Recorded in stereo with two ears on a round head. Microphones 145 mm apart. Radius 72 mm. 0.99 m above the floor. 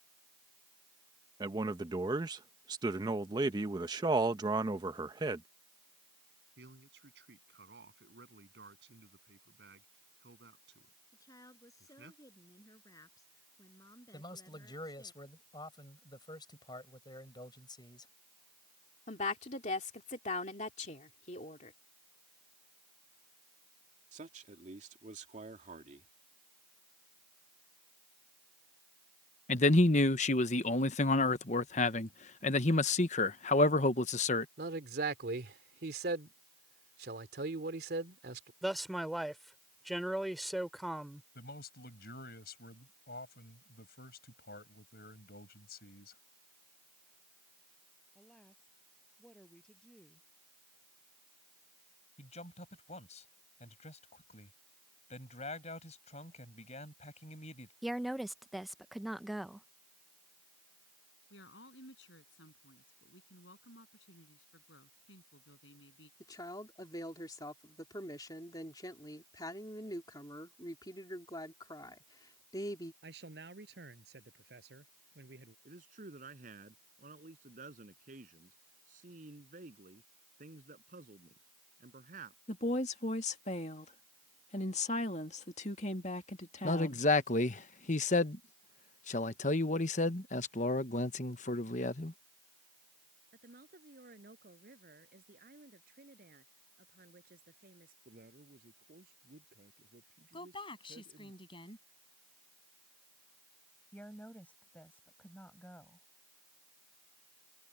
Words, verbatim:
At one of the doors stood an old lady with a shawl drawn over her head. Feeling its retreat cut off, it readily darts into the paper bag held out to it. The child was so hidden in her wraps when Mom Beth. The most luxurious were often the first to part with their indulgencies. Come back to the desk and sit down in that chair, he ordered. Such, at least, was Squire Hardy. And then he knew she was the only thing on earth worth having, and that he must seek her, however hopeless the search. Not exactly. He said... Shall I tell you what he said? Asked. Thus my life, generally so calm. The most luxurious were often the first to part with their indulgencies. Alas, what are we to do? He jumped up at once and dressed quickly, then dragged out his trunk and began packing immediately. Pierre noticed this, but could not go. We are all immature at some points, but we can welcome opportunities for growth, painful though they may be. The child availed herself of the permission, then gently, patting the newcomer, repeated her glad cry. Baby. I shall now return, said the professor, when we had... It is true that I had, on at least a dozen occasions, seen vaguely things that puzzled me, and perhaps... The boy's voice failed, and in silence the two came back into town. Not exactly. He said... Shall I tell you what he said? Asked Laura, glancing furtively at him. At the mouth of the Orinoco River is the island of Trinidad, upon which is the famous... The latter was a coarse woodcut of a pugilist... Go back, she screamed again. Pierre noticed this, but could not go.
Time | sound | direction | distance
1.4 | a man speaking | 25° right (ahead or behind) | ?
6.6 | a man speaking | 75° right (ahead or behind) | ?
11.1 | a woman speaking | 20° left (ahead or behind) | ?
14.1 | a man speaking | 25° left (ahead or behind) | ?
19.1 | a woman speaking | 45° left (ahead or behind) | ?
24.1 | a man speaking | 45° right (ahead or behind) | ?
29.5 | a man speaking | 45° left (ahead or behind) | ?
34.6 | a man speaking | 70° right (ahead or behind) | ?
38.6 | a man speaking | centre (ahead or behind) | ?
41.4 | a man speaking | 65° left (ahead or behind) | ?
48.1 | a woman speaking | 5° left (ahead or behind) | ?
52.2 | a man speaking | 45° left (ahead or behind) | ?
57.8 | a woman speaking | centre (ahead or behind) | ?
61.3 | a woman speaking | 85° left | ?
66.2 | a woman speaking | 25° left (ahead or behind) | ?
73.0 | a man speaking | 75° right (ahead or behind) | ?
75.7 | a man speaking | 55° right (ahead or behind) | ?
82.5 | a woman speaking | 45° left (ahead or behind) | ?
86.6 | a man speaking | 45° left (ahead or behind) | ?
93.3 | a woman speaking | 60° right (ahead or behind) | ?
98.0 | a man speaking | 60° right (ahead or behind) | ?
100.3 | a woman speaking | 30° left (ahead or behind) | ?
103.9 | a woman speaking | 10° left (ahead or behind) | ?